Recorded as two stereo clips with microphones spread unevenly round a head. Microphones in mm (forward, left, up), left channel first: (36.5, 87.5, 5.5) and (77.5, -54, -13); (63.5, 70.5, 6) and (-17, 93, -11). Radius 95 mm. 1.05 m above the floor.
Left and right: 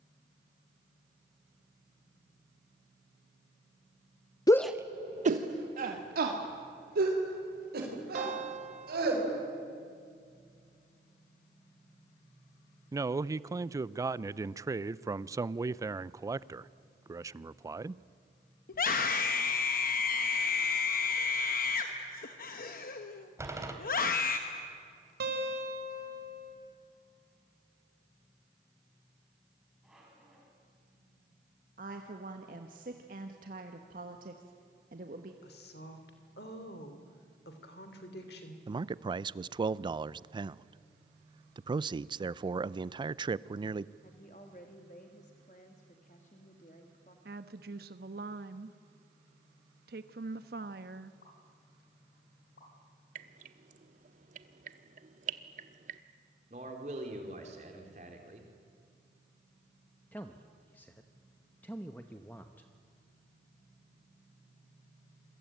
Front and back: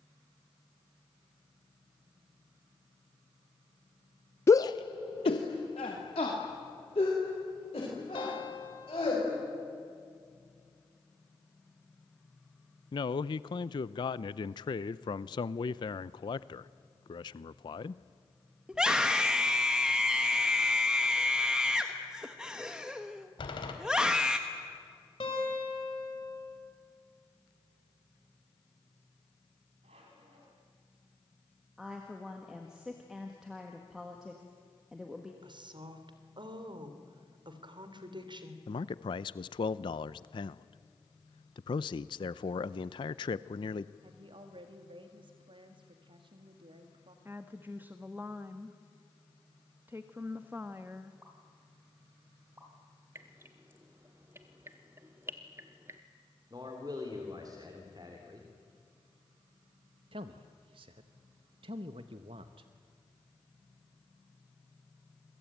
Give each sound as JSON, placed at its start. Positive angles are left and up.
{"t": 4.5, "sound": "a shout", "azimuth_deg": 45, "distance_m": 0.7}
{"t": 8.2, "sound": "a guitar", "azimuth_deg": -40, "distance_m": 1.6}
{"t": 12.9, "sound": "a man speaking", "azimuth_deg": -25, "distance_m": 0.5}
{"t": 18.7, "sound": "a scream", "azimuth_deg": 85, "distance_m": 1.3}
{"t": 23.4, "sound": "a door slam", "azimuth_deg": -5, "distance_m": 3.5}
{"t": 25.2, "sound": "a guitar", "azimuth_deg": -75, "distance_m": 4.0}
{"t": 29.8, "sound": "a squeak", "azimuth_deg": -165, "distance_m": 4.5}
{"t": 31.8, "sound": "a woman speaking", "azimuth_deg": -110, "distance_m": 1.5}
{"t": 35.4, "sound": "a woman speaking", "azimuth_deg": 145, "distance_m": 3.0}
{"t": 38.7, "sound": "a man speaking", "azimuth_deg": -40, "distance_m": 0.6}
{"t": 44.0, "sound": "a woman speaking", "azimuth_deg": 160, "distance_m": 1.9}
{"t": 47.2, "sound": "a woman speaking", "azimuth_deg": -115, "distance_m": 1.0}
{"t": 51.2, "sound": "a pop", "azimuth_deg": 95, "distance_m": 8.5}
{"t": 53.1, "sound": "dripping", "azimuth_deg": -120, "distance_m": 0.8}
{"t": 56.5, "sound": "a man speaking", "azimuth_deg": -130, "distance_m": 3.5}
{"t": 60.1, "sound": "a man speaking", "azimuth_deg": -170, "distance_m": 0.9}